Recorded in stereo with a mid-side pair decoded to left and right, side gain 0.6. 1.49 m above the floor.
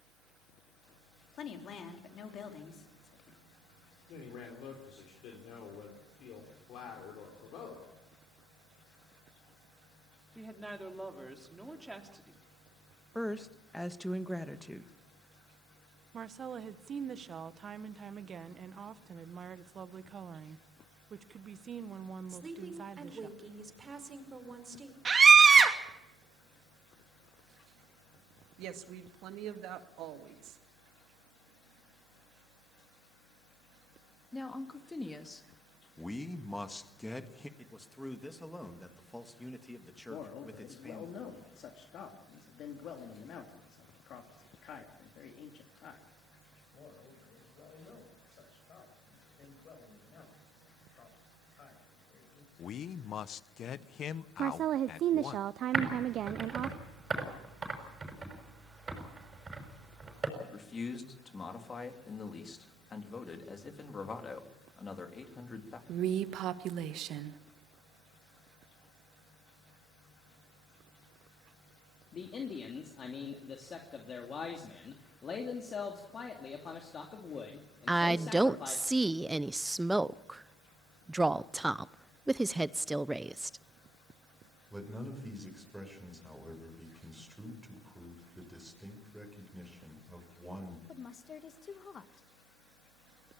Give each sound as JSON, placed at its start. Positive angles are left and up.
{"t": 1.3, "sound": "a woman speaking", "azimuth_deg": 50, "distance_m": 4.0}
{"t": 4.1, "sound": "a man speaking", "azimuth_deg": 65, "distance_m": 4.0}
{"t": 10.3, "sound": "a woman speaking", "azimuth_deg": -10, "distance_m": 3.5}
{"t": 13.2, "sound": "a woman speaking", "azimuth_deg": 0, "distance_m": 1.5}
{"t": 16.1, "sound": "a woman speaking", "azimuth_deg": -40, "distance_m": 1.4}
{"t": 22.3, "sound": "a woman speaking", "azimuth_deg": -30, "distance_m": 4.5}
{"t": 25.1, "sound": "a scream", "azimuth_deg": -30, "distance_m": 2.5}
{"t": 28.6, "sound": "a woman speaking", "azimuth_deg": -65, "distance_m": 2.0}
{"t": 34.3, "sound": "a woman speaking", "azimuth_deg": 15, "distance_m": 2.0}
{"t": 36.0, "sound": "a man speaking", "azimuth_deg": 10, "distance_m": 1.6}
{"t": 37.6, "sound": "a man speaking", "azimuth_deg": 5, "distance_m": 2.5}
{"t": 40.1, "sound": "a man speaking", "azimuth_deg": 55, "distance_m": 3.0}
{"t": 46.7, "sound": "a man speaking", "azimuth_deg": 45, "distance_m": 6.0}
{"t": 52.6, "sound": "a man speaking", "azimuth_deg": 45, "distance_m": 1.0}
{"t": 54.4, "sound": "a woman speaking", "azimuth_deg": -55, "distance_m": 0.5}
{"t": 55.7, "sound": "typing on a keyboard", "azimuth_deg": -25, "distance_m": 6.5}
{"t": 60.4, "sound": "a man speaking", "azimuth_deg": 30, "distance_m": 3.5}
{"t": 65.9, "sound": "a woman speaking", "azimuth_deg": -65, "distance_m": 1.5}
{"t": 72.1, "sound": "a man speaking", "azimuth_deg": 35, "distance_m": 2.5}
{"t": 77.9, "sound": "a woman speaking", "azimuth_deg": -10, "distance_m": 0.5}
{"t": 84.7, "sound": "a man speaking", "azimuth_deg": 0, "distance_m": 6.5}
{"t": 90.9, "sound": "a woman speaking", "azimuth_deg": 35, "distance_m": 1.3}